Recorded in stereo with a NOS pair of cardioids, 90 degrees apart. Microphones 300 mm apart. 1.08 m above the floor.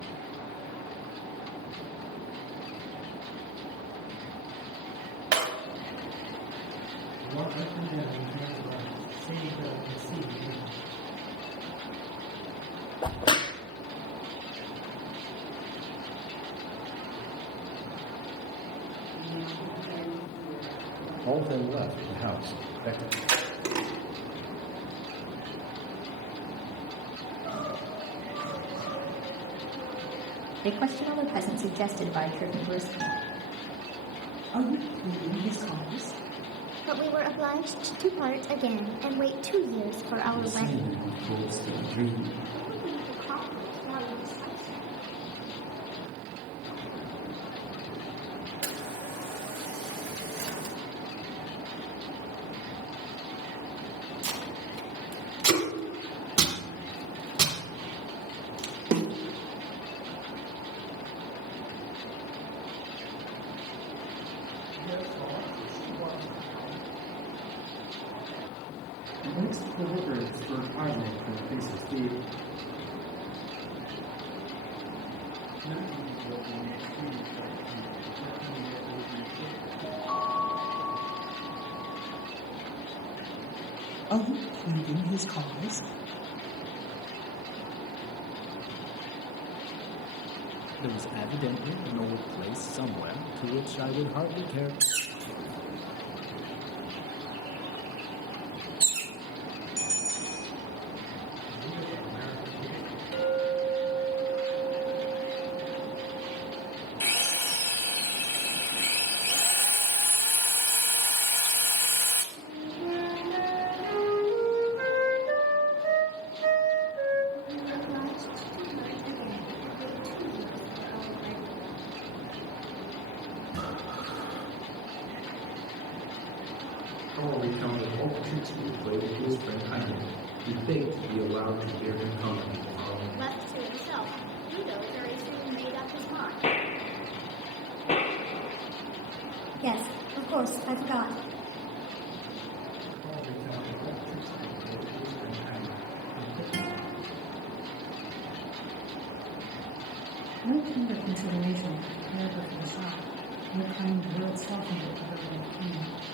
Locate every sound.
5.3 s breaking glass: 50° right, 2.5 m
7.2 s a man speaking: 55° right, 3.5 m
13.0 s a crack: 15° left, 0.6 m
19.1 s a woman speaking: 70° right, 3 m
21.2 s a man speaking: 35° right, 1.4 m
23.1 s tape being pulled: 60° right, 1.8 m
27.2 s crying: 60° right, 4 m
30.6 s a woman speaking: 65° right, 1.0 m
33.0 s a guitar: 50° right, 3 m
34.5 s a woman speaking: 35° right, 1.6 m
36.9 s a woman speaking: 60° right, 0.7 m
40.3 s a man speaking: 55° right, 3 m
42.5 s a woman speaking: 60° right, 1.6 m
48.6 s a camera shutter: 65° right, 3.5 m
54.2 s tape being pulled: 50° right, 2.5 m
58.9 s a snare drum: 60° right, 1.2 m
64.7 s a woman speaking: 65° right, 3.5 m
69.2 s a man speaking: 25° right, 1.4 m
75.6 s a man speaking: 45° right, 1.9 m
79.8 s a chime: 5° left, 0.7 m
84.1 s a woman speaking: 20° left, 0.9 m
90.8 s a man speaking: 65° left, 0.5 m
94.8 s a bird: 50° right, 1.3 m
99.8 s a bell: 10° right, 0.8 m
101.5 s a man speaking: 60° right, 3.5 m
103.1 s a clink: 55° right, 1.9 m
107.0 s a drill: 5° left, 1.0 m
112.3 s a flute: 45° right, 2 m
117.3 s a woman speaking: 50° right, 2.5 m
123.5 s breathing: 55° right, 3 m
127.1 s a man speaking: 55° right, 4 m
133.1 s a woman speaking: 40° right, 1.5 m
136.4 s a gunshot: 25° left, 0.7 m
139.6 s a woman speaking: 25° right, 1.3 m
143.0 s a man speaking: 60° right, 3.5 m
146.5 s a guitar: 60° right, 3 m
150.4 s a woman speaking: 30° right, 1.5 m